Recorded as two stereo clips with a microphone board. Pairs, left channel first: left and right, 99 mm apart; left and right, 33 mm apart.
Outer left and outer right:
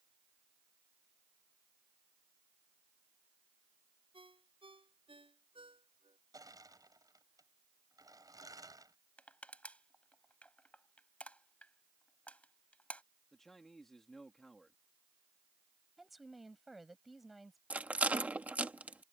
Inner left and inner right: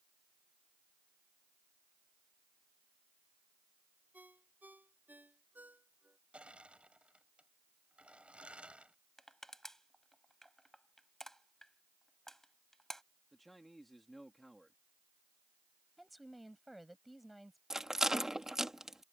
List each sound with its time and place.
4.1 s a ringtone: 65° right (ahead or behind)
6.3 s crushing: 40° right (ahead or behind)
9.2 s crushing: 15° left (ahead or behind)
13.3 s a man speaking: 5° left (ahead or behind)
16.0 s a woman speaking: centre (ahead or behind)
17.7 s a rattle: 15° right (ahead or behind)